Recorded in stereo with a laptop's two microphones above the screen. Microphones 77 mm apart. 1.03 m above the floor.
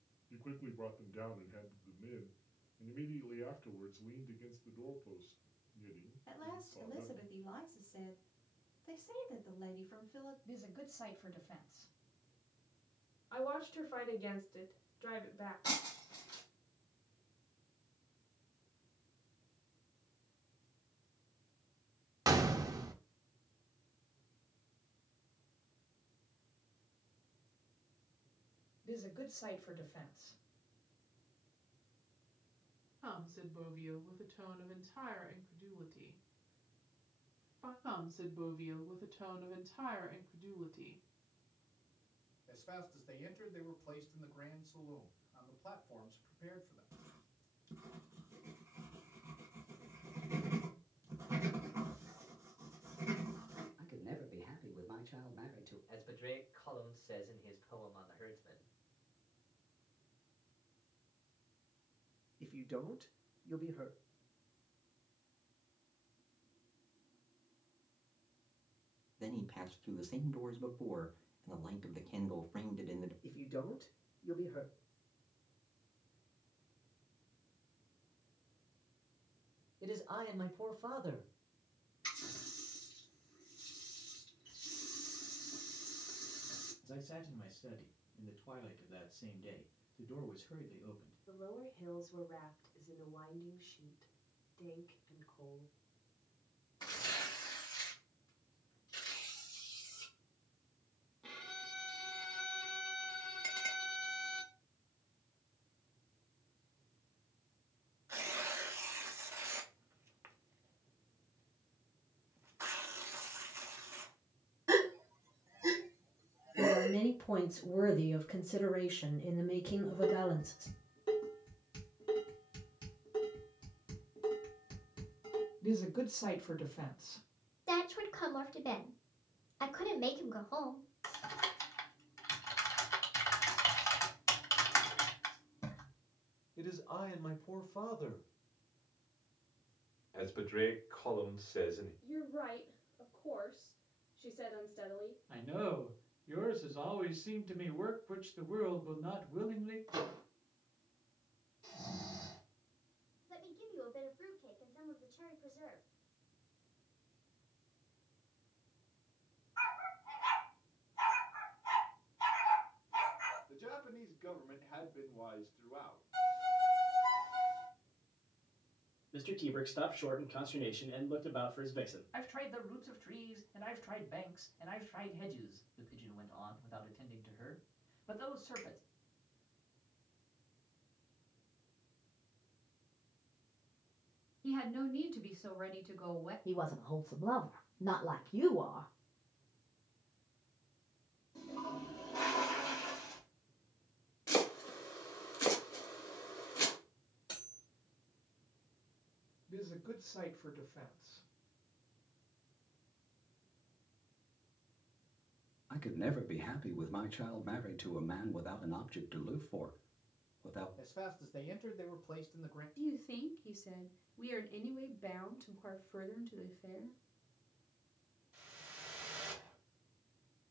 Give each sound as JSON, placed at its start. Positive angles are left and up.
{"t": 0.3, "sound": "a man speaking", "side_deg": 30, "distance_m": 0.9}
{"t": 6.3, "sound": "a woman speaking", "side_deg": 85, "distance_m": 1.6}
{"t": 10.4, "sound": "a man speaking", "side_deg": 40, "distance_m": 1.5}
{"t": 13.3, "sound": "a woman speaking", "side_deg": 80, "distance_m": 1.9}
{"t": 15.6, "sound": "breaking glass", "side_deg": 65, "distance_m": 2.5}
{"t": 22.3, "sound": "a gunshot", "side_deg": -50, "distance_m": 0.5}
{"t": 28.8, "sound": "a man speaking", "side_deg": 65, "distance_m": 2.0}
{"t": 33.0, "sound": "a woman speaking", "side_deg": -25, "distance_m": 1.3}
{"t": 37.8, "sound": "a woman speaking", "side_deg": -30, "distance_m": 0.7}
{"t": 42.5, "sound": "a man speaking", "side_deg": 55, "distance_m": 1.8}
{"t": 46.9, "sound": "writing", "side_deg": -35, "distance_m": 0.7}
{"t": 53.8, "sound": "a man speaking", "side_deg": -50, "distance_m": 1.0}
{"t": 55.9, "sound": "a man speaking", "side_deg": 70, "distance_m": 2.0}
{"t": 62.4, "sound": "a man speaking", "side_deg": -5, "distance_m": 0.6}
{"t": 69.2, "sound": "a man speaking", "side_deg": 0, "distance_m": 0.8}
{"t": 73.2, "sound": "a man speaking", "side_deg": 65, "distance_m": 2.0}
{"t": 79.8, "sound": "a man speaking", "side_deg": -65, "distance_m": 0.8}
{"t": 82.0, "sound": "a running tap", "side_deg": 80, "distance_m": 1.7}
{"t": 86.8, "sound": "a man speaking", "side_deg": 70, "distance_m": 0.8}
{"t": 91.3, "sound": "a woman speaking", "side_deg": 70, "distance_m": 3.0}
{"t": 96.8, "sound": "tearing paper", "side_deg": 80, "distance_m": 3.0}
{"t": 101.2, "sound": "a violin", "side_deg": 10, "distance_m": 0.5}
{"t": 103.4, "sound": "a clink", "side_deg": 80, "distance_m": 2.5}
{"t": 108.1, "sound": "tearing paper", "side_deg": -35, "distance_m": 0.6}
{"t": 114.7, "sound": "a gasp", "side_deg": -40, "distance_m": 0.7}
{"t": 116.6, "sound": "a woman speaking", "side_deg": 30, "distance_m": 0.8}
{"t": 119.7, "sound": "dishes clattering", "side_deg": 85, "distance_m": 1.5}
{"t": 125.6, "sound": "a man speaking", "side_deg": 70, "distance_m": 2.0}
{"t": 127.7, "sound": "a woman speaking", "side_deg": 50, "distance_m": 1.2}
{"t": 131.0, "sound": "typing on a keyboard", "side_deg": 40, "distance_m": 0.6}
{"t": 136.6, "sound": "a man speaking", "side_deg": 60, "distance_m": 1.1}
{"t": 140.1, "sound": "a man speaking", "side_deg": 65, "distance_m": 1.5}
{"t": 142.0, "sound": "a woman speaking", "side_deg": 55, "distance_m": 2.5}
{"t": 145.3, "sound": "a man speaking", "side_deg": -15, "distance_m": 1.1}
{"t": 149.9, "sound": "a microwave", "side_deg": -65, "distance_m": 0.9}
{"t": 151.6, "sound": "snoring", "side_deg": 75, "distance_m": 2.0}
{"t": 153.3, "sound": "a woman speaking", "side_deg": 65, "distance_m": 1.8}
{"t": 159.6, "sound": "a dog barking", "side_deg": 75, "distance_m": 2.5}
{"t": 163.5, "sound": "a man speaking", "side_deg": 65, "distance_m": 1.3}
{"t": 166.1, "sound": "a violin", "side_deg": 65, "distance_m": 2.5}
{"t": 169.1, "sound": "a man speaking", "side_deg": 85, "distance_m": 1.7}
{"t": 172.1, "sound": "a man speaking", "side_deg": 40, "distance_m": 1.4}
{"t": 178.6, "sound": "a finger snap", "side_deg": 60, "distance_m": 2.5}
{"t": 184.4, "sound": "a woman speaking", "side_deg": 20, "distance_m": 1.3}
{"t": 186.4, "sound": "a woman speaking", "side_deg": 45, "distance_m": 0.5}
{"t": 191.3, "sound": "a toilet flushing", "side_deg": 55, "distance_m": 1.0}
{"t": 194.3, "sound": "chopping", "side_deg": 50, "distance_m": 1.0}
{"t": 197.3, "sound": "cutlery clinking", "side_deg": 90, "distance_m": 3.0}
{"t": 199.5, "sound": "a man speaking", "side_deg": 85, "distance_m": 1.6}
{"t": 205.7, "sound": "a man speaking", "side_deg": 25, "distance_m": 0.8}
{"t": 210.8, "sound": "a man speaking", "side_deg": 60, "distance_m": 0.6}
{"t": 212.8, "sound": "a woman speaking", "side_deg": 30, "distance_m": 0.9}
{"t": 218.3, "sound": "a whoosh", "side_deg": -20, "distance_m": 1.3}